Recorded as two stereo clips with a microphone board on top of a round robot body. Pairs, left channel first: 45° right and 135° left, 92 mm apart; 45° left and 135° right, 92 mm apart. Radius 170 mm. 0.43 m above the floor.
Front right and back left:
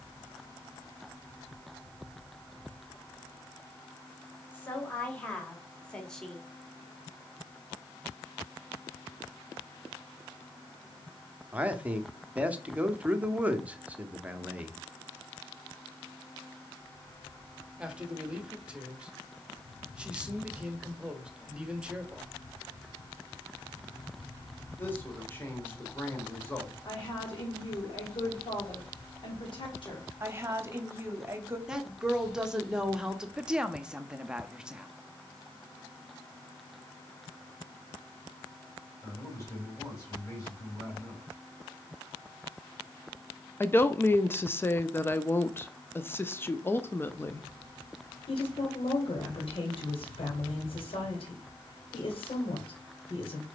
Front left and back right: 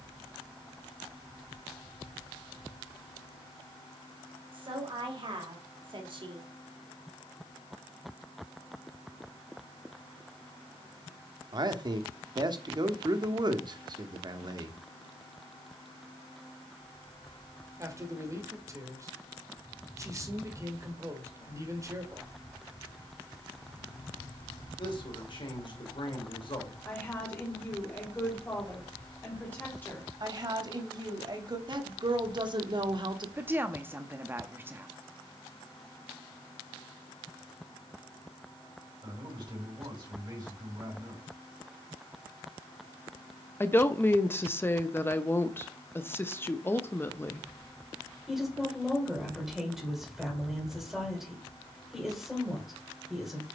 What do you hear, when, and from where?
4.5 s a woman speaking: 115° right, 2.5 m; by 6.5 s 130° right, 1.7 m
11.5 s a man speaking: 155° right, 1.1 m
17.8 s a man speaking: 155° right, 1.6 m
24.8 s a man speaking: 20° left, 2.5 m
26.9 s a woman speaking: 20° right, 3 m
30.2 s a woman speaking: 165° right, 1.4 m
31.7 s a woman speaking: 145° right, 1.3 m
33.4 s a woman speaking: 155° right, 0.9 m
39.0 s a man speaking: 105° right, 4.5 m
43.6 s a woman speaking: straight ahead, 0.8 m
48.3 s a woman speaking: 50° right, 2.5 m